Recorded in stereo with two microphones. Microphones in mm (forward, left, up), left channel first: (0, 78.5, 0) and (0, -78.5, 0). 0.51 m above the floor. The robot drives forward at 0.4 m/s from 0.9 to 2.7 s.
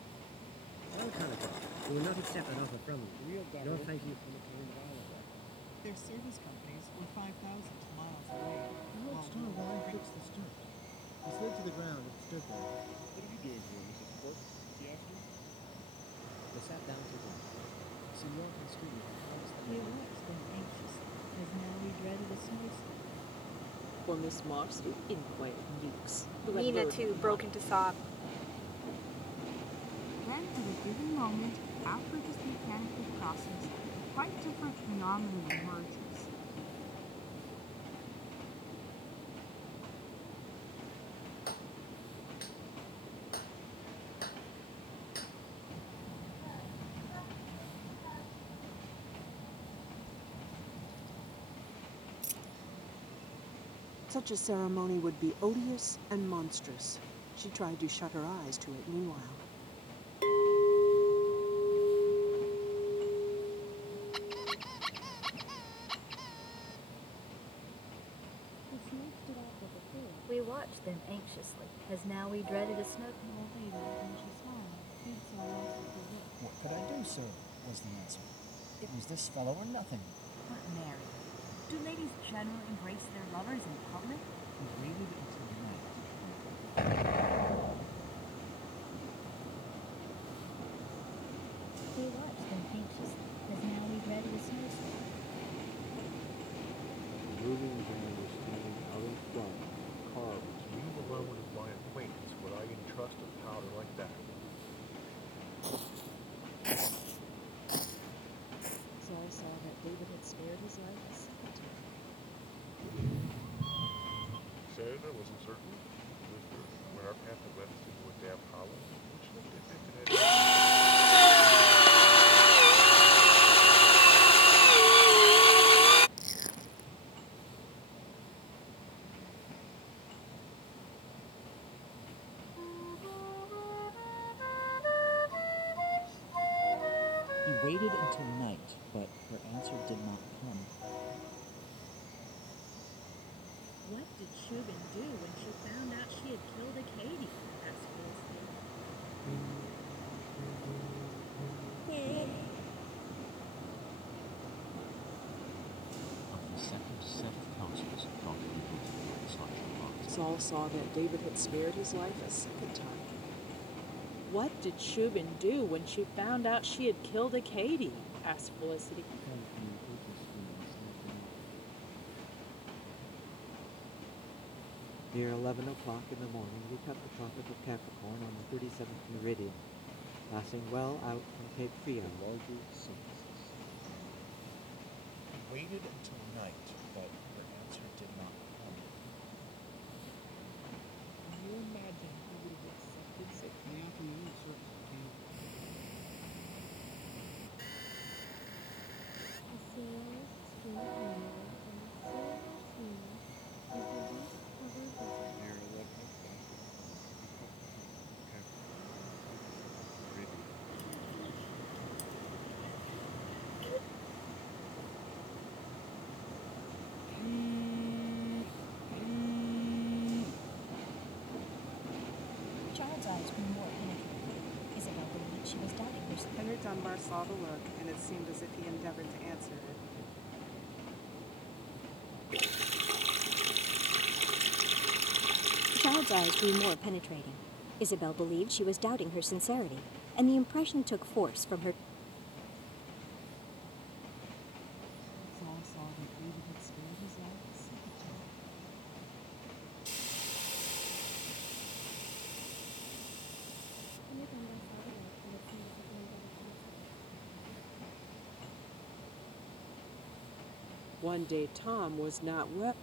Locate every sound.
0.9 s a man speaking: 75° left (ahead or behind); by 4.2 s 80° left
3.2 s a man speaking: 50° left (ahead or behind)
5.8 s a woman speaking: 55° left (ahead or behind)
8.9 s a man speaking: 35° left (ahead or behind)
13.2 s a man speaking: 75° left (ahead or behind)
16.5 s a man speaking: 75° left (ahead or behind)
19.7 s a woman speaking: 60° left (ahead or behind)
24.1 s a woman speaking: 40° left (ahead or behind)
26.5 s a woman speaking: 5° right (ahead or behind)
30.2 s a woman speaking: 20° left (ahead or behind)
35.5 s a clap: 85° left
41.5 s a clap: 75° left (ahead or behind)
45.7 s a child speaking: 25° left (ahead or behind)
52.2 s a dropped coin: 50° right (ahead or behind)
54.1 s a woman speaking: 25° right (ahead or behind)
60.2 s a clink: 60° left (ahead or behind)
64.1 s a squeak: centre (ahead or behind)
68.7 s a woman speaking: 55° left (ahead or behind)
70.3 s a woman speaking: 10° right (ahead or behind)
73.2 s a woman speaking: 45° left (ahead or behind)
76.4 s a man speaking: 50° right (ahead or behind)
80.5 s a woman speaking: 15° left (ahead or behind)
84.6 s a man speaking: 70° left (ahead or behind)
86.8 s an explosion: 75° left (ahead or behind)
92.0 s a woman speaking: 50° left (ahead or behind)
97.3 s a man speaking: 35° left (ahead or behind)
100.7 s a man speaking: 15° left (ahead or behind)
105.6 s footsteps: 45° right (ahead or behind); by 108.9 s 70° left (ahead or behind)
109.0 s a woman speaking: 85° left
112.8 s a cat meowing: 55° right (ahead or behind)
114.6 s a man speaking: 10° left (ahead or behind)
120.1 s a drill: 35° left (ahead or behind)
126.2 s crushing: 55° left (ahead or behind)
132.6 s a flute: 30° left (ahead or behind)
137.5 s a man speaking: 60° left (ahead or behind)
143.8 s a woman speaking: 60° left (ahead or behind)
149.2 s a piano: 20° left (ahead or behind)
151.9 s singing: 55° left (ahead or behind)
156.3 s a man speaking: 30° left (ahead or behind)
160.1 s a woman speaking: 30° right (ahead or behind)
164.3 s a woman speaking: 40° left (ahead or behind)
169.1 s a man speaking: 70° left (ahead or behind)
175.1 s a man speaking: 40° left (ahead or behind)
182.0 s a man speaking: 70° left (ahead or behind)
185.3 s a man speaking: 60° right (ahead or behind)
191.2 s a woman speaking: 75° left (ahead or behind)
193.6 s a man speaking: 45° left (ahead or behind)
195.3 s ticking: 60° left (ahead or behind)
197.6 s a phone buzzing: 80° left
199.5 s a woman speaking: 40° left (ahead or behind)
205.4 s a man speaking: 80° left
210.7 s a bird: 50° left (ahead or behind)
217.1 s a phone buzzing: 65° left (ahead or behind)
222.7 s a woman speaking: 40° left (ahead or behind)
226.4 s a woman speaking: 5° right (ahead or behind)
232.3 s a running tap: 45° right (ahead or behind)
235.8 s a woman speaking: 35° left (ahead or behind)
245.3 s a woman speaking: 40° left (ahead or behind)
249.8 s a hiss: 55° left (ahead or behind)
254.1 s a woman speaking: 80° left
261.0 s a woman speaking: 35° right (ahead or behind)